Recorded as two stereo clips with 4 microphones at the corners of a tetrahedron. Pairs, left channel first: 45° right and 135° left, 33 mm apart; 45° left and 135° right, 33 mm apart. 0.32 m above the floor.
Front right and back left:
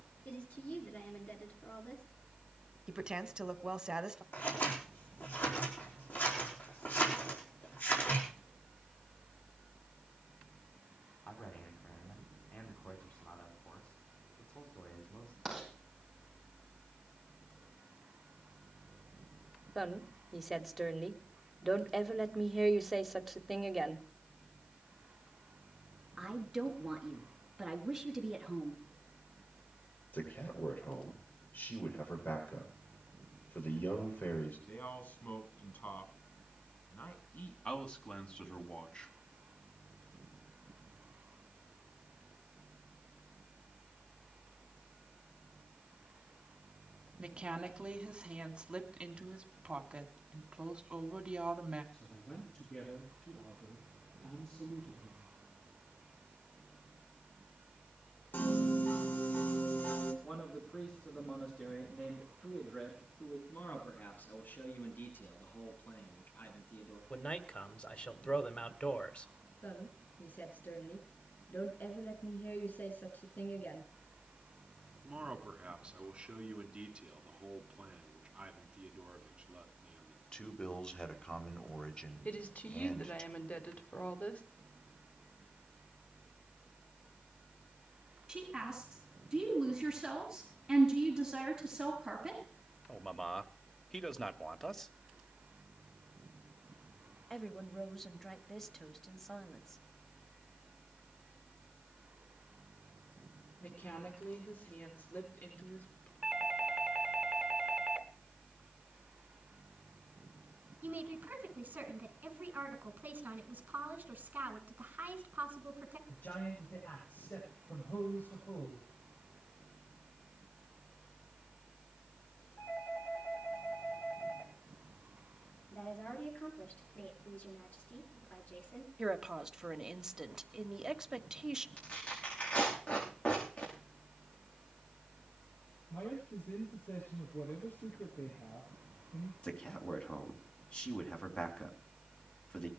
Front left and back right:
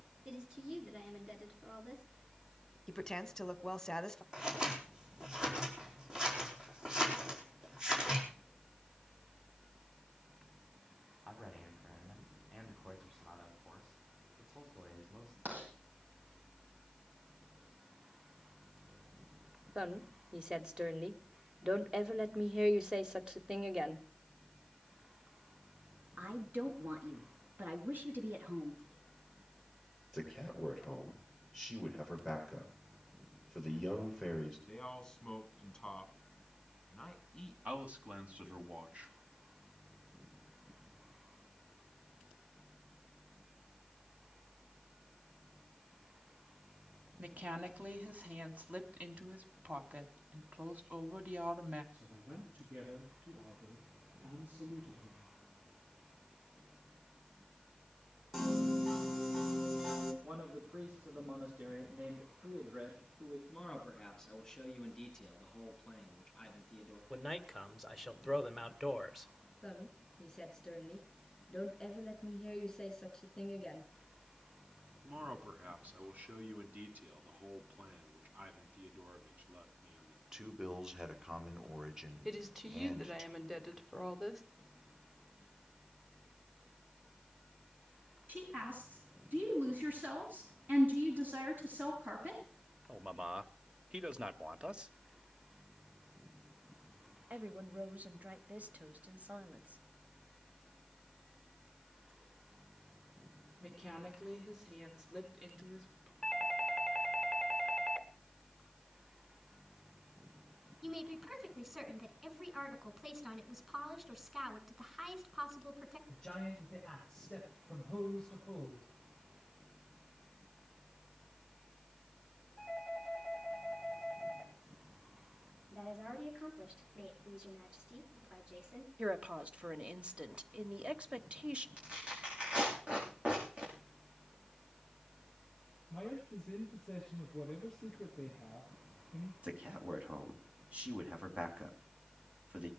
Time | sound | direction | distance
0.2 | a woman speaking | 65° right | 5.5 m
2.9 | a woman speaking | 105° left | 1.0 m
4.3 | scissors | 70° right | 4.5 m
11.2 | a man speaking | 60° right | 3 m
15.4 | writing | 125° right | 9.5 m
19.8 | a woman speaking | 135° right | 1.4 m
26.2 | a woman speaking | 140° right | 4 m
30.1 | a man speaking | 50° right | 8 m
34.7 | a man speaking | 30° right | 3.5 m
37.6 | a man speaking | 95° right | 2.5 m
47.2 | a woman speaking | 165° right | 2.5 m
51.9 | a man speaking | 110° right | 5.5 m
58.3 | a piano | 50° right | 3 m
60.2 | a man speaking | 100° right | 3.5 m
63.5 | a man speaking | 35° right | 8.5 m
67.1 | a man speaking | 50° right | 1.6 m
69.6 | a woman speaking | 30° right | 6 m
75.0 | a man speaking | 165° right | 3 m
80.3 | a man speaking | 80° right | 1.5 m
82.2 | a woman speaking | 55° right | 1.7 m
88.3 | a woman speaking | 150° right | 6.5 m
92.9 | a man speaking | 110° right | 1.1 m
97.3 | a woman speaking | 120° right | 1.5 m
103.6 | a woman speaking | 60° right | 5.5 m
106.2 | a doorbell | 110° left | 1.4 m
110.8 | a woman speaking | 150° left | 3 m
116.1 | a man speaking | 45° right | 6.5 m
122.6 | a doorbell | 20° right | 5 m
125.7 | a woman speaking | 70° right | 7 m
129.0 | a woman speaking | 160° right | 1.0 m
131.8 | tearing paper | 80° right | 9.5 m
135.9 | a man speaking | 30° right | 7.5 m
139.4 | a man speaking | 95° right | 3 m